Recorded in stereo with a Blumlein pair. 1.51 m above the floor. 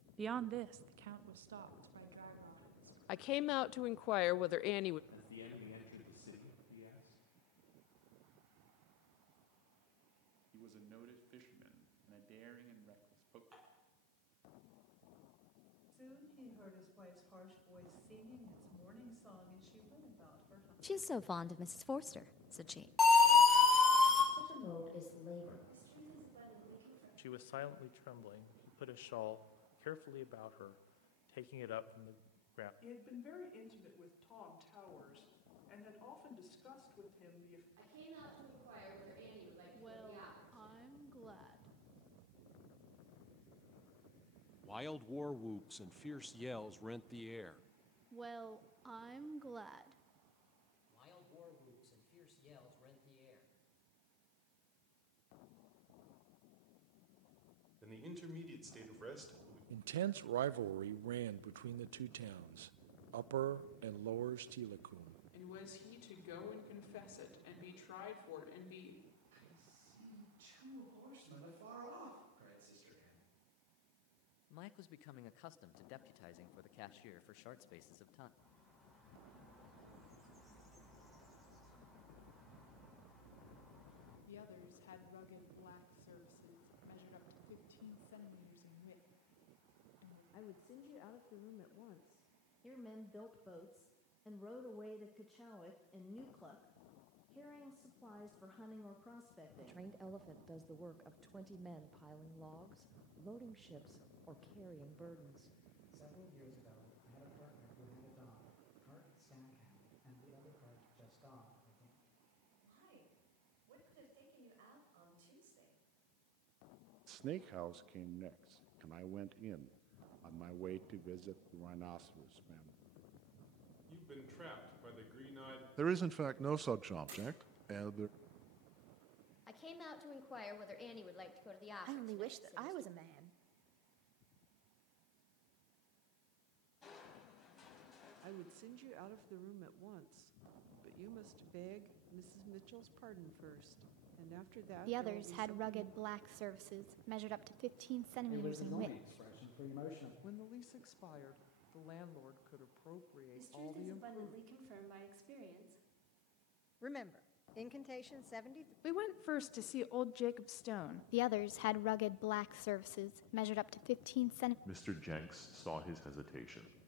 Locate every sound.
0.2 s a woman speaking: 15° right, 0.8 m; by 3.0 s 75° right, 3 m
3.1 s a woman speaking: 40° left, 0.6 m
5.1 s a man speaking: 65° left, 2.5 m
10.5 s a man speaking: 35° right, 3 m
13.5 s dishes clattering: 15° right, 9.5 m
15.9 s a woman speaking: 5° right, 7 m
20.8 s a woman speaking: 15° left, 0.6 m
23.0 s a siren: 10° left, 6.5 m
24.3 s a woman speaking: 20° left, 5 m
25.7 s a woman speaking: 65° right, 8 m
27.2 s a man speaking: 55° left, 1.1 m
32.8 s a woman speaking: 20° left, 6 m
37.8 s a woman speaking: 55° right, 5.5 m
39.7 s a woman speaking: 10° right, 2 m
44.6 s a man speaking: 5° left, 0.8 m
48.1 s a woman speaking: 10° right, 1.0 m
50.9 s a man speaking: 25° left, 6.5 m
57.8 s a man speaking: 15° right, 4.5 m
59.7 s a man speaking: 60° right, 0.9 m
65.3 s a woman speaking: 50° left, 4.5 m
69.3 s a man speaking: 55° right, 7 m
74.5 s a man speaking: 45° left, 1.1 m
78.4 s a bird: 10° right, 7.5 m
84.3 s a woman speaking: 60° left, 2.5 m
90.3 s a woman speaking: 40° left, 1.6 m
92.6 s a woman speaking: 5° left, 2 m
99.6 s a woman speaking: 10° right, 1.0 m
105.9 s a man speaking: 5° right, 6 m
112.6 s a woman speaking: 55° right, 6.5 m
117.1 s a man speaking: 35° right, 0.7 m
123.9 s a man speaking: 10° right, 4.5 m
125.8 s a man speaking: 20° right, 0.7 m
127.1 s a door slam: 60° right, 9.5 m
129.5 s a woman speaking: 10° left, 3 m
131.8 s a woman speaking: 40° right, 1.0 m
136.8 s crushing: 15° left, 6.5 m
138.2 s a woman speaking: 45° right, 1.1 m
144.9 s a woman speaking: 40° right, 0.9 m
148.3 s a man speaking: 40° left, 3 m
150.2 s a woman speaking: 35° left, 1.5 m
153.3 s a woman speaking: 40° right, 4 m
156.8 s a woman speaking: 10° left, 0.8 m
158.8 s a woman speaking: 35° left, 0.8 m
161.1 s a woman speaking: 50° left, 0.6 m
164.7 s a man speaking: 5° left, 1.1 m